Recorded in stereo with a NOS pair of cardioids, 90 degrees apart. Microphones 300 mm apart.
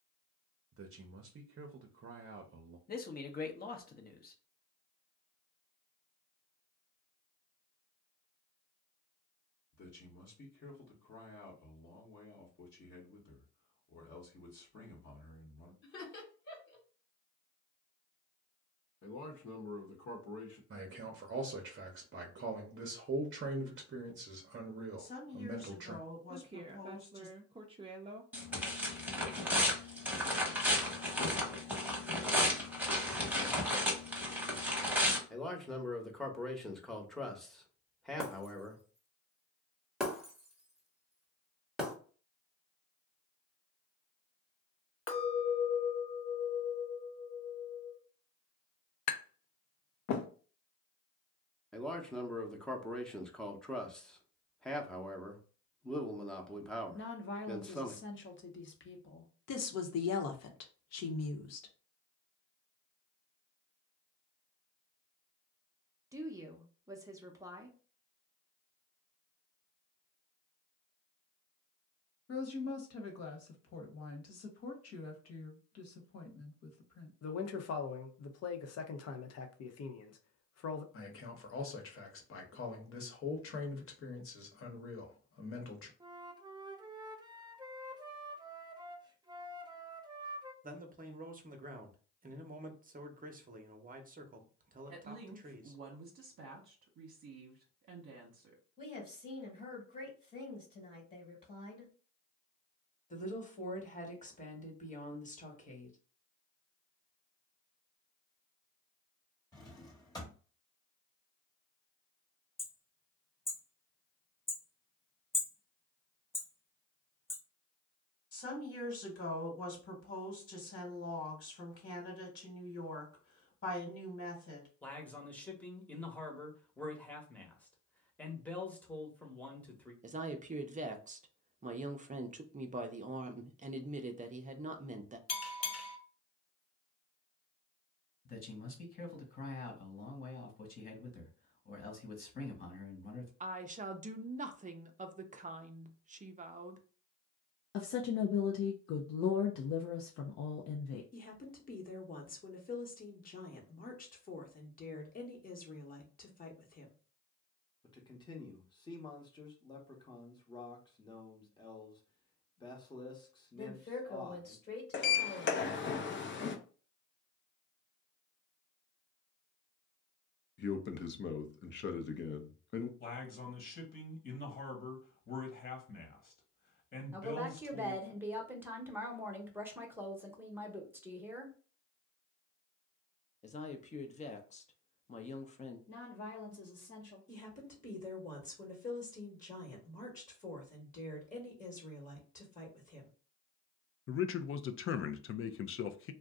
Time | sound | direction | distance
0.7 | a man speaking | 45° right | 0.6 m
2.9 | a man speaking | 30° left | 0.8 m
9.7 | a man speaking | 40° left | 1.1 m
15.8 | laughter | 40° left | 1.4 m
19.0 | a man speaking | 55° left | 1.0 m
20.7 | a man speaking | 40° right | 0.7 m
25.0 | a woman speaking | 35° left | 1.5 m
26.3 | a woman speaking | 20° right | 0.5 m
28.3 | tearing paper | 5° right | 1.1 m
35.3 | a man speaking | straight ahead | 1.0 m
38.2 | breaking glass | straight ahead | 1.0 m
45.1 | a clink | 45° left | 1.3 m
49.1 | tapping | 65° left | 0.6 m
51.7 | a man speaking | 5° left | 0.8 m
56.9 | a woman speaking | 40° left | 1.0 m
59.5 | a woman speaking | 60° left | 0.9 m
66.1 | a woman speaking | 10° right | 0.7 m
72.3 | a woman speaking | 55° left | 1.2 m
77.2 | a man speaking | 55° left | 0.8 m
80.9 | a man speaking | 45° left | 1.1 m
86.0 | a flute | 15° right | 0.7 m
90.6 | a man speaking | 30° right | 0.8 m
94.9 | a woman speaking | 55° right | 0.9 m
98.8 | a woman speaking | 25° left | 1.4 m
103.1 | a woman speaking | 25° left | 1.4 m
109.5 | a drawer | 15° left | 1.2 m
112.6 | hammering | 10° left | 0.6 m
118.3 | a woman speaking | 35° left | 1.4 m
124.8 | a man speaking | 5° left | 1.1 m
130.0 | a woman speaking | 25° right | 0.6 m
135.3 | a bell | 55° left | 1.2 m
138.2 | a man speaking | 30° left | 1.6 m
143.4 | a woman speaking | 25° right | 0.5 m
147.7 | a woman speaking | 60° left | 0.6 m
151.1 | a woman speaking | 30° left | 1.1 m
157.8 | a man speaking | 15° left | 1.0 m
163.6 | a woman speaking | 35° left | 1.4 m
164.9 | a sliding door | 40° left | 0.6 m
170.6 | a man speaking | 40° left | 0.7 m
173.0 | a man speaking | 30° left | 1.5 m
177.1 | a woman speaking | 5° right | 1.0 m
183.4 | a woman speaking | 25° left | 0.7 m
185.9 | a woman speaking | 40° left | 1.1 m
187.3 | a woman speaking | 25° left | 1.2 m
194.1 | a man speaking | 45° left | 0.5 m